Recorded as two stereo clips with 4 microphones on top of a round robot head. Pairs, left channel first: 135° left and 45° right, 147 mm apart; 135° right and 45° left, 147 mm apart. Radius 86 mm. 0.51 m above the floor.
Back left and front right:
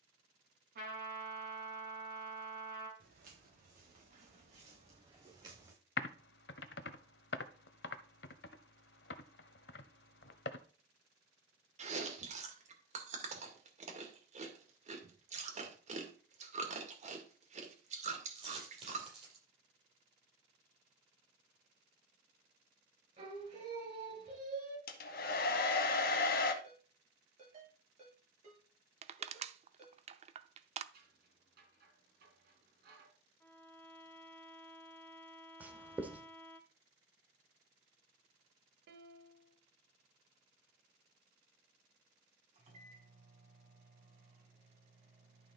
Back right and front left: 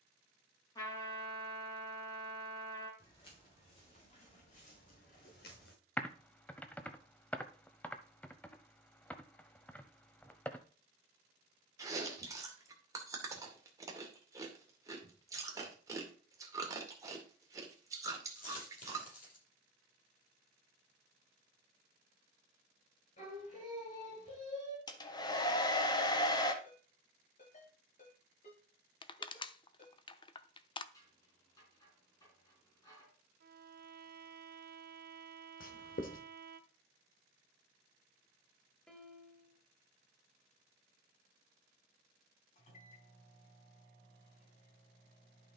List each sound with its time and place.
0.8 s a trumpet: 65° right, 6 m
3.0 s footsteps: 75° right, 6.5 m; by 5.8 s 115° right, 4 m
6.0 s typing on a keyboard: 145° left, 0.6 m
11.8 s chewing: 20° right, 2 m
18.4 s a dropped coin: 95° right, 5.5 m
23.2 s singing: 90° right, 7 m
24.9 s a hair dryer: 160° left, 1.0 m
26.6 s a ringtone: 90° right, 6 m
29.0 s crushing: 85° right, 0.6 m
30.9 s scissors: 65° right, 4.5 m
33.4 s a violin: 60° left, 0.8 m
35.6 s writing: 125° right, 1.2 m
38.9 s a piano: 50° right, 1.0 m
42.5 s a microwave: 90° right, 4 m